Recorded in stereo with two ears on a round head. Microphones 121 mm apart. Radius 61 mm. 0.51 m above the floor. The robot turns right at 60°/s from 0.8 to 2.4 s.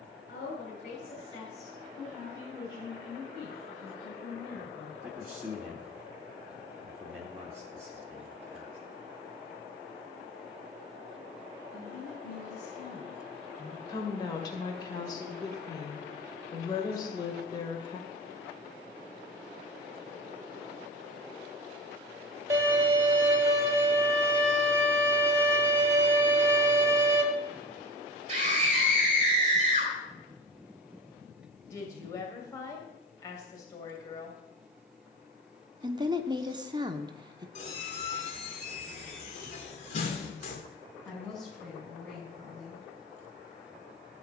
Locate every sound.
0.3 s a woman speaking: 105° left, 7.5 m; by 1.8 s 160° left, 7.5 m
2.0 s a woman speaking: 10° left (ahead or behind), 8 m; by 4.9 s 15° right (ahead or behind), 8 m
5.0 s a man speaking: 15° right (ahead or behind), 1.1 m
11.7 s a woman speaking: 60° left (ahead or behind), 4 m
13.9 s a woman speaking: 30° left (ahead or behind), 2.0 m
22.5 s a violin: 20° right (ahead or behind), 1.5 m
28.3 s a scream: 40° right (ahead or behind), 1.8 m
31.7 s a woman speaking: 25° left (ahead or behind), 2.5 m
35.8 s a woman speaking: 30° right (ahead or behind), 0.7 m
37.5 s a squeak: 50° left (ahead or behind), 3.5 m
41.0 s a woman speaking: centre (ahead or behind), 5 m